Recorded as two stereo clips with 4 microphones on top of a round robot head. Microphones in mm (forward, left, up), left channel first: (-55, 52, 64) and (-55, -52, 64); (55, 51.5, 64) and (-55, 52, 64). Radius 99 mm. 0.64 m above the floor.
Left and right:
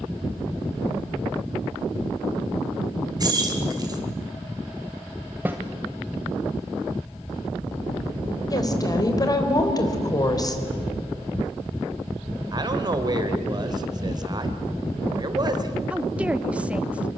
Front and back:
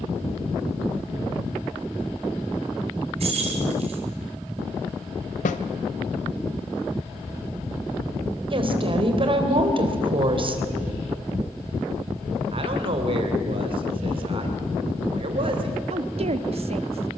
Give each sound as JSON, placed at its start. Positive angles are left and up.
{"t": 3.2, "sound": "keys jangling", "azimuth_deg": -140, "distance_m": 3.5}
{"t": 5.5, "sound": "a snare drum", "azimuth_deg": -10, "distance_m": 1.0}
{"t": 8.5, "sound": "a woman speaking", "azimuth_deg": 140, "distance_m": 3.5}
{"t": 12.5, "sound": "a man speaking", "azimuth_deg": -140, "distance_m": 2.5}
{"t": 15.9, "sound": "a woman speaking", "azimuth_deg": -165, "distance_m": 1.3}